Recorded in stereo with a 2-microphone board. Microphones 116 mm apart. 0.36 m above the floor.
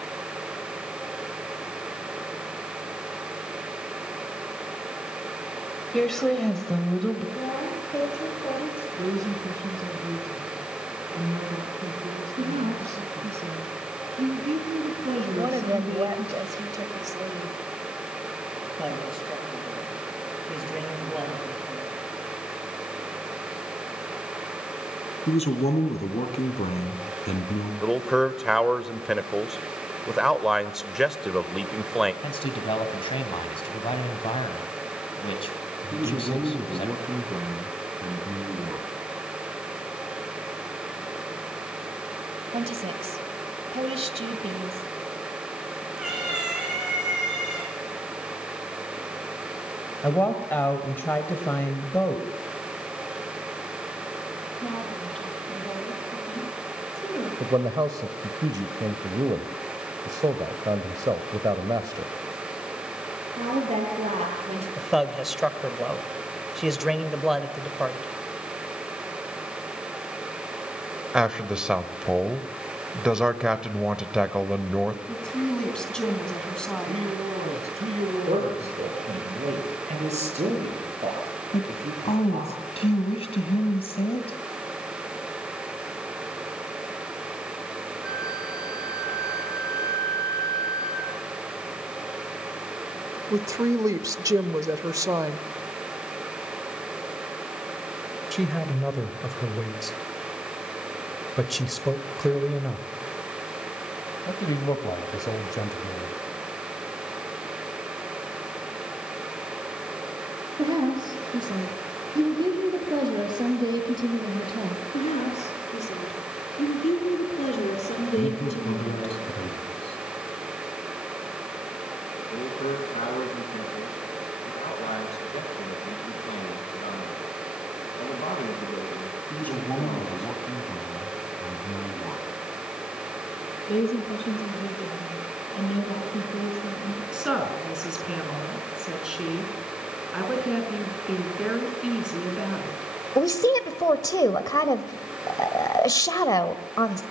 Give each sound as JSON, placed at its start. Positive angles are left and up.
{"t": 5.9, "sound": "a woman speaking", "side_deg": 5, "distance_m": 1.9}
{"t": 7.3, "sound": "a woman speaking", "side_deg": 20, "distance_m": 9.0}
{"t": 9.0, "sound": "a woman speaking", "side_deg": -30, "distance_m": 4.5}
{"t": 12.4, "sound": "a woman speaking", "side_deg": -65, "distance_m": 4.0}
{"t": 15.3, "sound": "a woman speaking", "side_deg": -30, "distance_m": 1.8}
{"t": 18.6, "sound": "a man speaking", "side_deg": -5, "distance_m": 8.5}
{"t": 25.3, "sound": "a man speaking", "side_deg": 65, "distance_m": 3.0}
{"t": 27.8, "sound": "a man speaking", "side_deg": -5, "distance_m": 1.0}
{"t": 32.2, "sound": "a man speaking", "side_deg": 50, "distance_m": 2.5}
{"t": 35.9, "sound": "a man speaking", "side_deg": -20, "distance_m": 3.5}
{"t": 42.5, "sound": "a woman speaking", "side_deg": -60, "distance_m": 1.8}
{"t": 46.0, "sound": "a cat meowing", "side_deg": -5, "distance_m": 6.5}
{"t": 50.0, "sound": "a woman speaking", "side_deg": 20, "distance_m": 1.6}
{"t": 54.6, "sound": "a woman speaking", "side_deg": 5, "distance_m": 10.0}
{"t": 57.4, "sound": "a man speaking", "side_deg": -35, "distance_m": 1.1}
{"t": 63.4, "sound": "a woman speaking", "side_deg": -65, "distance_m": 6.5}
{"t": 64.8, "sound": "a man speaking", "side_deg": -5, "distance_m": 1.4}
{"t": 71.1, "sound": "a man speaking", "side_deg": -5, "distance_m": 1.1}
{"t": 75.1, "sound": "a woman speaking", "side_deg": 5, "distance_m": 3.5}
{"t": 76.9, "sound": "a man speaking", "side_deg": -65, "distance_m": 3.5}
{"t": 78.3, "sound": "a man speaking", "side_deg": -75, "distance_m": 8.0}
{"t": 81.5, "sound": "a woman speaking", "side_deg": 60, "distance_m": 2.5}
{"t": 88.0, "sound": "a flute", "side_deg": -10, "distance_m": 8.0}
{"t": 93.3, "sound": "a woman speaking", "side_deg": -30, "distance_m": 1.0}
{"t": 98.3, "sound": "a man speaking", "side_deg": 0, "distance_m": 1.3}
{"t": 104.3, "sound": "a man speaking", "side_deg": 35, "distance_m": 1.8}
{"t": 110.6, "sound": "a woman speaking", "side_deg": -35, "distance_m": 6.0}
{"t": 114.9, "sound": "a woman speaking", "side_deg": 70, "distance_m": 5.5}
{"t": 118.2, "sound": "a man speaking", "side_deg": 60, "distance_m": 4.5}
{"t": 122.3, "sound": "a man speaking", "side_deg": 70, "distance_m": 4.0}
{"t": 129.3, "sound": "a man speaking", "side_deg": 15, "distance_m": 3.5}
{"t": 133.7, "sound": "a woman speaking", "side_deg": 50, "distance_m": 7.0}
{"t": 137.1, "sound": "a woman speaking", "side_deg": -5, "distance_m": 5.0}
{"t": 143.2, "sound": "a woman speaking", "side_deg": 30, "distance_m": 1.3}